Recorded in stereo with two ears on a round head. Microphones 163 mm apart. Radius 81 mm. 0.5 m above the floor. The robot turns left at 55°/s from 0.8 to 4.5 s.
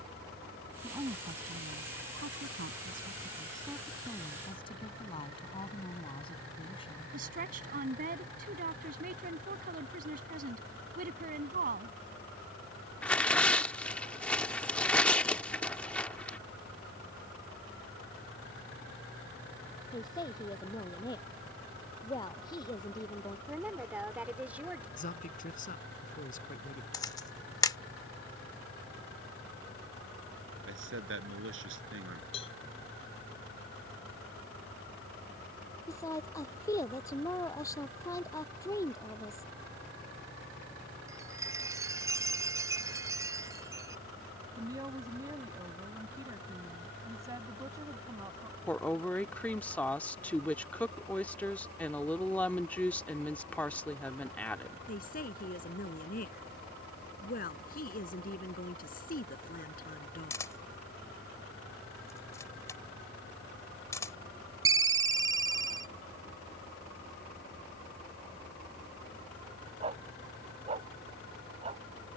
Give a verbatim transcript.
The only question is, how to account for the spectacle so peculiar as to give the lie to all the known laws of creation. The stretched on bed, two doctors, matron, four colored prisoners present, Whitaker and Hall. They say he is a millionaire. Well, he isn't even going to remember, though, that it is your... Zoptic drifts up before he's quite ready. I said that malicious thing. Besides, I feel that tomorrow I shall find I've dreamed all this. The meal was nearly over when Peter came in and said the butcher had come out for... Pour over a cream sauce to which cooked oysters and a little lemon juice and minced parsley have been added. They say he is a millionaire. Well, he isn't even going to see the Flanton dog.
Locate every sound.
0.8 s a woman speaking: 10° right; by 7.2 s 150° left
7.1 s a woman speaking: 50° right (ahead or behind)
13.0 s tearing paper: 5° left (ahead or behind)
19.9 s a woman speaking: 20° left (ahead or behind)
23.5 s a woman speaking: 10° right (ahead or behind)
25.0 s a man speaking: 45° left (ahead or behind)
26.9 s a camera shutter: 20° left (ahead or behind)
30.6 s a man speaking: 80° right
32.3 s a cowbell: 35° left (ahead or behind)
35.9 s a woman speaking: 20° left (ahead or behind)
41.1 s a chime: 15° right (ahead or behind)
44.6 s a woman speaking: 20° right (ahead or behind)
48.6 s a woman speaking: 10° left (ahead or behind)
54.9 s a woman speaking: 50° left (ahead or behind)
60.3 s a camera shutter: 15° left (ahead or behind)
64.7 s a ringtone: 20° right (ahead or behind)
69.8 s a dog barking: 30° right (ahead or behind)